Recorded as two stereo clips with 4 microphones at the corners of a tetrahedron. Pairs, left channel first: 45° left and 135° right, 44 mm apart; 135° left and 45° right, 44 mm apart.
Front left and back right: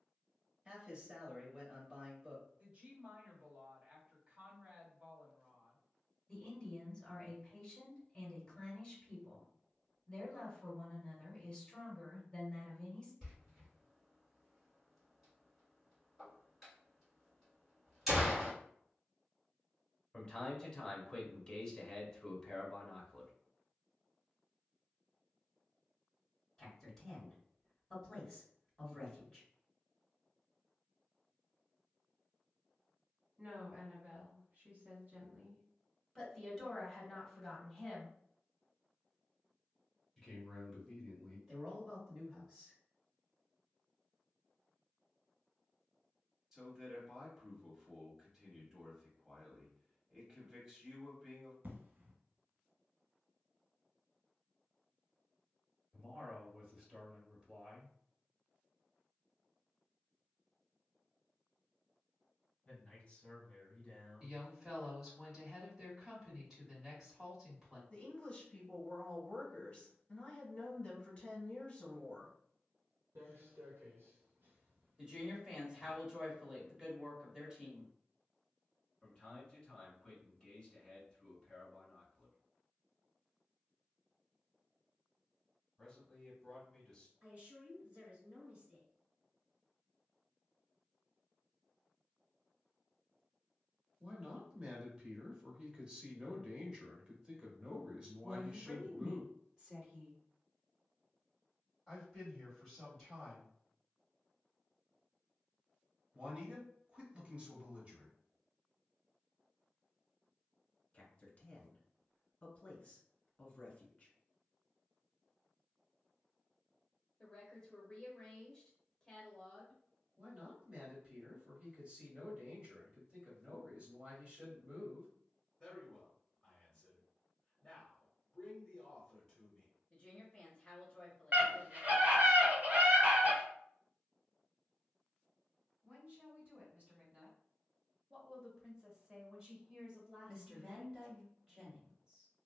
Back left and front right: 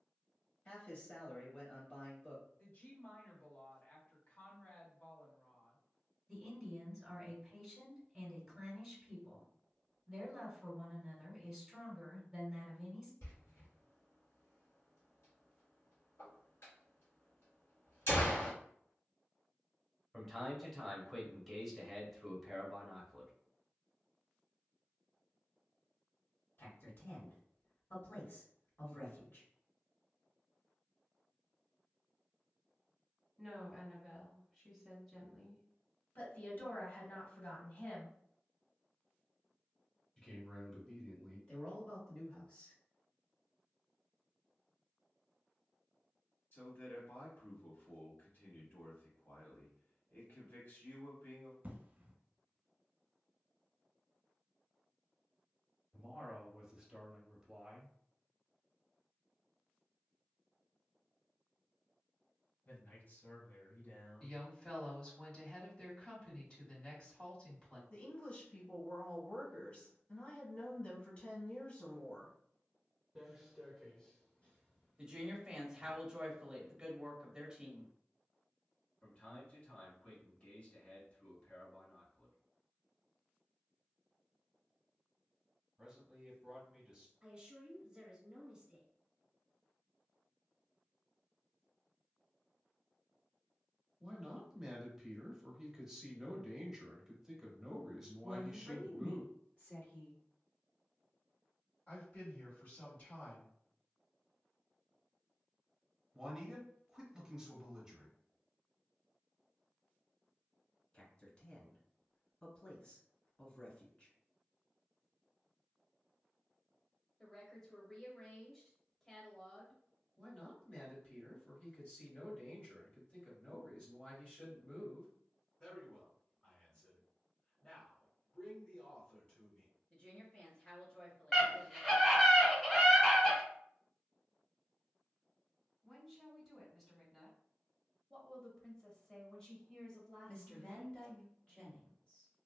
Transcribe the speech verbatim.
Half his salary went on buying books. The G minor ballade after Conrad Wallenrod. The Indians are a patient and a clannish people. Their love for one another is stronger than that of any. From time to time, Quentin gazed ahead through a pair of binoculars. Chapter ten. A Place of Refuge. No, Annabelle, she said gently. But Theodora had not forgotten him. She came round obediently. They were all about the new house. So that if I prove a fool, continued Dorothy quietly, it convicts you of being a... Tomorrow, was the startling reply. The nights are very down. The young fellows went ahead of their company to the next halting place. The English people were all workers, and I had known them for ten years or more. Next staircase. The junior fans howled joyfully at the good work of their team. From time to time, Quentin gazed ahead through a pair of binoculars. Presently it brought me to... I assure you there is no mistake. Why not? Demanded Peter, for he could see no danger and could think of no reason why, why he shouldn't move. Me? Said he. I've been here for some time. Juanita, quit looking so belligerent. Chapter ten. A Place of Refuge. The records were rearranged, cataloged. Why not? Demanded Peter, for he could see no danger and could think of no reason why he shouldn't move. Very well, I answered. Now, bring the author to me. The junior fans howled joyfully at the good work. When shall we do it, Mister McNutt? What will the princess say when she hears of last Mister Van Dyke Jennings.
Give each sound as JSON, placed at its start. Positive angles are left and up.
{"t": 0.7, "sound": "a man speaking", "azimuth_deg": 165, "distance_m": 1.1}
{"t": 2.6, "sound": "a woman speaking", "azimuth_deg": 165, "distance_m": 1.4}
{"t": 6.3, "sound": "a woman speaking", "azimuth_deg": 50, "distance_m": 1.5}
{"t": 13.2, "sound": "a door slam", "azimuth_deg": 135, "distance_m": 1.9}
{"t": 20.1, "sound": "a man speaking", "azimuth_deg": 50, "distance_m": 0.9}
{"t": 26.6, "sound": "a man speaking", "azimuth_deg": 125, "distance_m": 2.0}
{"t": 33.4, "sound": "a woman speaking", "azimuth_deg": -150, "distance_m": 1.6}
{"t": 36.1, "sound": "a woman speaking", "azimuth_deg": 130, "distance_m": 1.4}
{"t": 40.2, "sound": "a man speaking", "azimuth_deg": 95, "distance_m": 1.1}
{"t": 41.5, "sound": "a man speaking", "azimuth_deg": 145, "distance_m": 1.7}
{"t": 46.5, "sound": "a man speaking", "azimuth_deg": 145, "distance_m": 1.4}
{"t": 51.6, "sound": "an explosion", "azimuth_deg": -100, "distance_m": 0.6}
{"t": 55.9, "sound": "a man speaking", "azimuth_deg": -105, "distance_m": 1.6}
{"t": 62.6, "sound": "a man speaking", "azimuth_deg": 100, "distance_m": 2.0}
{"t": 64.2, "sound": "a woman speaking", "azimuth_deg": 155, "distance_m": 1.3}
{"t": 67.9, "sound": "a woman speaking", "azimuth_deg": 95, "distance_m": 1.4}
{"t": 73.2, "sound": "footsteps", "azimuth_deg": -125, "distance_m": 1.1}
{"t": 75.0, "sound": "a woman speaking", "azimuth_deg": -85, "distance_m": 0.9}
{"t": 79.0, "sound": "a man speaking", "azimuth_deg": 100, "distance_m": 2.0}
{"t": 85.8, "sound": "a man speaking", "azimuth_deg": -25, "distance_m": 1.4}
{"t": 87.2, "sound": "a woman speaking", "azimuth_deg": -105, "distance_m": 1.1}
{"t": 94.0, "sound": "a man speaking", "azimuth_deg": -115, "distance_m": 0.9}
{"t": 98.2, "sound": "a woman speaking", "azimuth_deg": 140, "distance_m": 2.0}
{"t": 101.9, "sound": "a man speaking", "azimuth_deg": 135, "distance_m": 1.9}
{"t": 106.1, "sound": "a man speaking", "azimuth_deg": -115, "distance_m": 1.1}
{"t": 110.9, "sound": "a man speaking", "azimuth_deg": 85, "distance_m": 1.3}
{"t": 117.2, "sound": "a woman speaking", "azimuth_deg": 75, "distance_m": 0.9}
{"t": 120.2, "sound": "a man speaking", "azimuth_deg": 175, "distance_m": 1.5}
{"t": 125.6, "sound": "a man speaking", "azimuth_deg": 110, "distance_m": 1.0}
{"t": 129.9, "sound": "a woman speaking", "azimuth_deg": 90, "distance_m": 1.7}
{"t": 131.3, "sound": "a scream", "azimuth_deg": -150, "distance_m": 1.2}
{"t": 135.8, "sound": "a woman speaking", "azimuth_deg": -145, "distance_m": 1.8}
{"t": 138.1, "sound": "a woman speaking", "azimuth_deg": 175, "distance_m": 1.0}
{"t": 140.2, "sound": "a woman speaking", "azimuth_deg": 160, "distance_m": 1.8}